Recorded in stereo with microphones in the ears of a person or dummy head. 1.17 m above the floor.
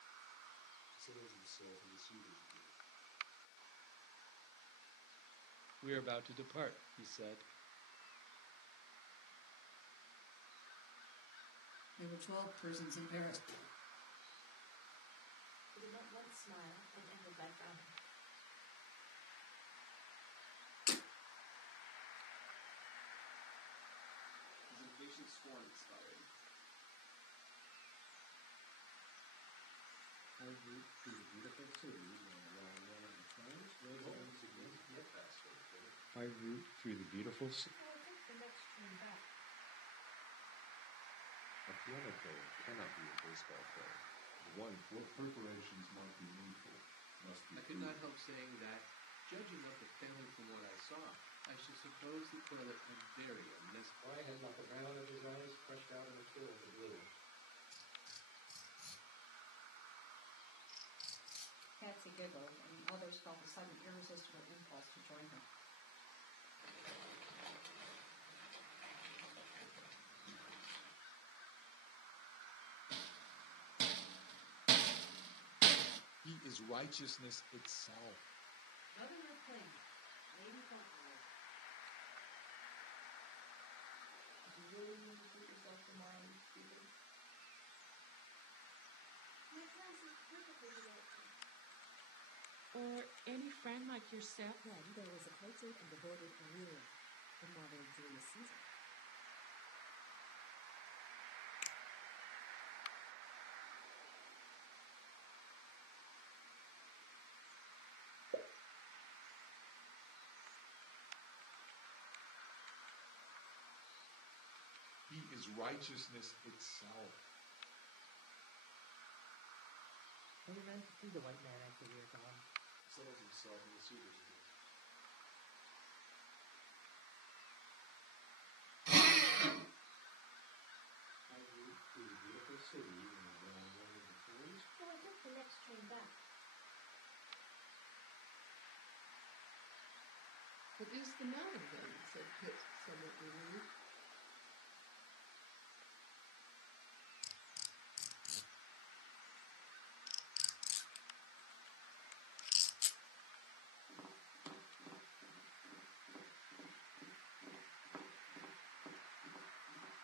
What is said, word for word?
Facilities uh, from the Swedish. We are about to depart, he said. There were twelve persons in Paris. He did not once smile and ended by frowning. His impatient scorn expired. Harvard is a beautiful city while one of the finest roads to get faster. High route through the beautiful city. Oh, I think the next turn back. A piano player cannot be a baseball player. One, what preparations might be needful must be. I could not help saying that, judging of the family from what I saw, I should suppose the toilet was very unnecessary. I had not the round of his eyes crushed out in a pool of the blue. Patsy giggled, and the others felt a sudden irresistible impulse to join her. He is righteousness itself. Governor Clinton, Lady Fauntleroy. Do you really need to put yourself to mind, Stephen? My class is perfectly delightful. Or any friend like yourself. Yeah, Ida was a cultured and devoted Amelia, the mother of Julius Caesar. He is righteousness itself. Are you meant to see the white man after we are gone? Settles himself in the cedars again. I moved to the beautiful city and around one of the floors. Well, I took the next train back. What is the matter then? Said Pitt, somewhat relieved.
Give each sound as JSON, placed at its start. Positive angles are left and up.
{"t": 1.0, "sound": "a man speaking", "side_deg": 55, "distance_m": 2.5}
{"t": 5.8, "sound": "a man speaking", "side_deg": -40, "distance_m": 0.5}
{"t": 12.0, "sound": "a woman speaking", "side_deg": 65, "distance_m": 1.3}
{"t": 13.5, "sound": "a gunshot", "side_deg": 60, "distance_m": 1.5}
{"t": 15.8, "sound": "a woman speaking", "side_deg": -10, "distance_m": 4.5}
{"t": 20.9, "sound": "breaking glass", "side_deg": 45, "distance_m": 2.0}
{"t": 24.7, "sound": "a man speaking", "side_deg": 35, "distance_m": 2.5}
{"t": 30.4, "sound": "a man speaking", "side_deg": 20, "distance_m": 1.4}
{"t": 33.9, "sound": "a man speaking", "side_deg": -20, "distance_m": 4.0}
{"t": 36.1, "sound": "a man speaking", "side_deg": 5, "distance_m": 0.7}
{"t": 37.8, "sound": "a woman speaking", "side_deg": -5, "distance_m": 4.5}
{"t": 41.7, "sound": "a man speaking", "side_deg": 15, "distance_m": 0.7}
{"t": 44.9, "sound": "a man speaking", "side_deg": -15, "distance_m": 1.8}
{"t": 47.6, "sound": "a man speaking", "side_deg": -55, "distance_m": 1.5}
{"t": 54.0, "sound": "a man speaking", "side_deg": -35, "distance_m": 4.0}
{"t": 57.7, "sound": "cutlery clinking", "side_deg": 5, "distance_m": 5.5}
{"t": 61.8, "sound": "a woman speaking", "side_deg": 15, "distance_m": 2.0}
{"t": 66.6, "sound": "crumpling", "side_deg": -10, "distance_m": 2.5}
{"t": 72.9, "sound": "a rattle", "side_deg": -60, "distance_m": 0.9}
{"t": 76.2, "sound": "a man speaking", "side_deg": 35, "distance_m": 0.5}
{"t": 78.9, "sound": "a woman speaking", "side_deg": 55, "distance_m": 1.9}
{"t": 84.5, "sound": "a woman speaking", "side_deg": -20, "distance_m": 1.7}
{"t": 89.5, "sound": "a woman speaking", "side_deg": -55, "distance_m": 3.5}
{"t": 92.7, "sound": "a woman speaking", "side_deg": -45, "distance_m": 0.5}
{"t": 94.6, "sound": "a woman speaking", "side_deg": 20, "distance_m": 0.6}
{"t": 101.6, "sound": "a finger snap", "side_deg": 45, "distance_m": 0.6}
{"t": 108.3, "sound": "a pop", "side_deg": -65, "distance_m": 0.9}
{"t": 115.1, "sound": "a man speaking", "side_deg": 0, "distance_m": 1.7}
{"t": 120.5, "sound": "a man speaking", "side_deg": -40, "distance_m": 0.5}
{"t": 122.9, "sound": "a man speaking", "side_deg": -5, "distance_m": 2.5}
{"t": 128.9, "sound": "a drill", "side_deg": -55, "distance_m": 3.5}
{"t": 131.3, "sound": "a man speaking", "side_deg": 5, "distance_m": 3.0}
{"t": 134.8, "sound": "a woman speaking", "side_deg": -35, "distance_m": 3.5}
{"t": 140.8, "sound": "a woman speaking", "side_deg": -40, "distance_m": 1.4}
{"t": 147.2, "sound": "cutlery clinking", "side_deg": 45, "distance_m": 0.6}
{"t": 153.9, "sound": "tapping", "side_deg": -15, "distance_m": 1.3}